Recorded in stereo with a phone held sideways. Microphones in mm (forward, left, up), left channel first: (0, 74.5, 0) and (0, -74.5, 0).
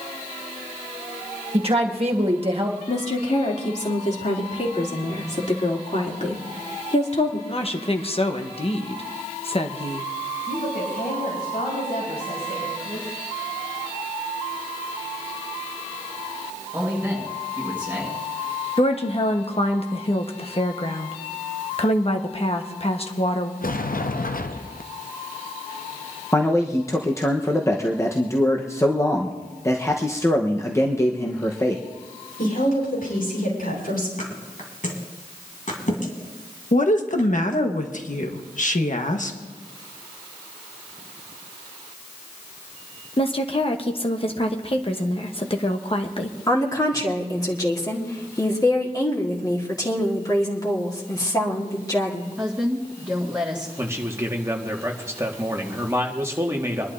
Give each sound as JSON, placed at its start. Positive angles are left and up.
{"t": 1.5, "sound": "a woman speaking", "side_deg": -40, "distance_m": 1.9}
{"t": 2.9, "sound": "a woman speaking", "side_deg": 50, "distance_m": 3.0}
{"t": 7.5, "sound": "a woman speaking", "side_deg": 40, "distance_m": 1.1}
{"t": 10.5, "sound": "a woman speaking", "side_deg": 85, "distance_m": 6.0}
{"t": 16.7, "sound": "a man speaking", "side_deg": -10, "distance_m": 8.0}
{"t": 18.8, "sound": "a woman speaking", "side_deg": 40, "distance_m": 1.3}
{"t": 23.6, "sound": "a sliding door", "side_deg": 70, "distance_m": 0.6}
{"t": 26.3, "sound": "a man speaking", "side_deg": 20, "distance_m": 1.0}
{"t": 32.4, "sound": "a woman speaking", "side_deg": 85, "distance_m": 8.5}
{"t": 34.2, "sound": "a thud", "side_deg": 60, "distance_m": 3.0}
{"t": 36.7, "sound": "a woman speaking", "side_deg": 60, "distance_m": 1.4}
{"t": 43.2, "sound": "a woman speaking", "side_deg": 40, "distance_m": 1.1}
{"t": 46.5, "sound": "a woman speaking", "side_deg": 25, "distance_m": 1.8}
{"t": 52.4, "sound": "a woman speaking", "side_deg": -15, "distance_m": 2.0}
{"t": 53.8, "sound": "a man speaking", "side_deg": -20, "distance_m": 1.8}